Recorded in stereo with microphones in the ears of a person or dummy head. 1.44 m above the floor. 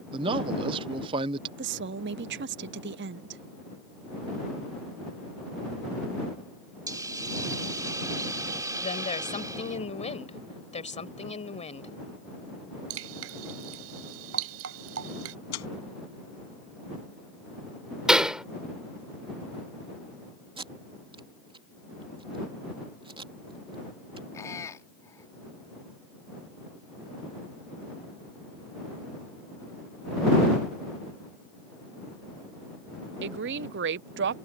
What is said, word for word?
The novelist will find that the soul may be trusted to the end. Then there's something in the wind. There's something in the wind. A green grape dropped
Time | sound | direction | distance
0.1 | a man speaking | 30° right (ahead or behind) | ?
1.6 | a woman speaking | 55° right (ahead or behind) | ?
6.9 | a hiss | 15° right (ahead or behind) | ?
8.8 | a woman speaking | 40° left (ahead or behind) | ?
12.9 | dripping | 75° right (ahead or behind) | ?
15.5 | tearing paper | 85° left | ?
18.1 | a door slam | 5° right (ahead or behind) | ?
20.6 | tape being pulled | 25° right (ahead or behind) | ?
24.3 | a squeak | 15° left (ahead or behind) | ?
33.2 | a woman speaking | 55° right (ahead or behind) | ?